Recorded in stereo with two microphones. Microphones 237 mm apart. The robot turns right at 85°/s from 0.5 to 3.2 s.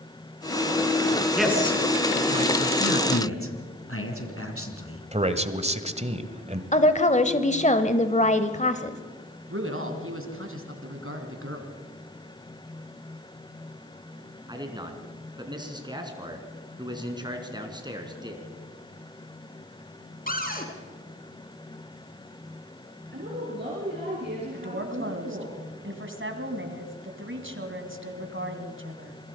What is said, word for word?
Yes. I answered absently. Teresa was sixteen, and other colors should be shown in the variety classes. Through it all, he was conscious of the regard of the girl. I did not, but Missus Gaspard, who was in charge downstairs, did. The door closed, and for several minutes, the three children stood regarding each other.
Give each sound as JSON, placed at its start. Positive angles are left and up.
{"t": 1.4, "sound": "a man speaking", "side_deg": -5, "distance_m": 3.5}
{"t": 2.8, "sound": "a man speaking", "side_deg": 45, "distance_m": 3.0}
{"t": 5.1, "sound": "a man speaking", "side_deg": -25, "distance_m": 1.4}
{"t": 6.7, "sound": "a woman speaking", "side_deg": 30, "distance_m": 1.1}
{"t": 9.5, "sound": "a man speaking", "side_deg": -65, "distance_m": 3.5}
{"t": 14.5, "sound": "a man speaking", "side_deg": -20, "distance_m": 3.0}
{"t": 20.3, "sound": "a cupboard door", "side_deg": 40, "distance_m": 3.0}
{"t": 23.1, "sound": "a woman speaking", "side_deg": -50, "distance_m": 5.5}
{"t": 24.5, "sound": "a woman speaking", "side_deg": -55, "distance_m": 2.5}